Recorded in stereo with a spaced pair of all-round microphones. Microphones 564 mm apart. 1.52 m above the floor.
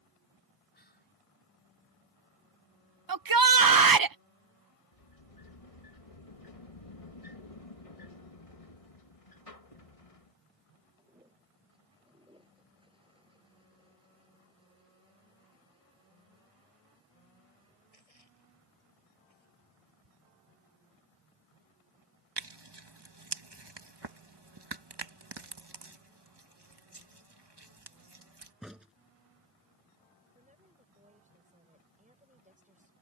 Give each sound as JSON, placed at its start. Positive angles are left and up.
{"t": 0.7, "sound": "whispering", "side_deg": 15}
{"t": 3.1, "sound": "a shout", "side_deg": -40}
{"t": 4.9, "sound": "a sliding door", "side_deg": 75}
{"t": 11.0, "sound": "a toilet flushing", "side_deg": -10}
{"t": 17.9, "sound": "a splash", "side_deg": -80}
{"t": 22.4, "sound": "tearing paper", "side_deg": -45}
{"t": 28.6, "sound": "a crack", "side_deg": 0}
{"t": 30.4, "sound": "a woman speaking", "side_deg": -15}